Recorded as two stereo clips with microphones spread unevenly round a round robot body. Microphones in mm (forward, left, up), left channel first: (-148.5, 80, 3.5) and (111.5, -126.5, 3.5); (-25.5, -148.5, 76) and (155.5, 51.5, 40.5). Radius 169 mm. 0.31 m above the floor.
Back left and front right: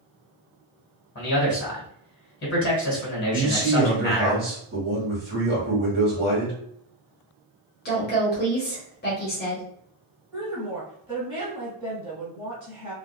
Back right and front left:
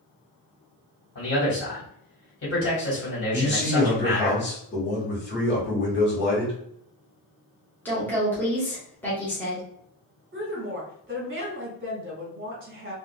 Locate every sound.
1.1 s a man speaking: 170° right, 1.7 m
3.3 s a man speaking: 90° right, 1.8 m
7.8 s a woman speaking: 135° left, 1.2 m
10.3 s a woman speaking: 40° left, 1.1 m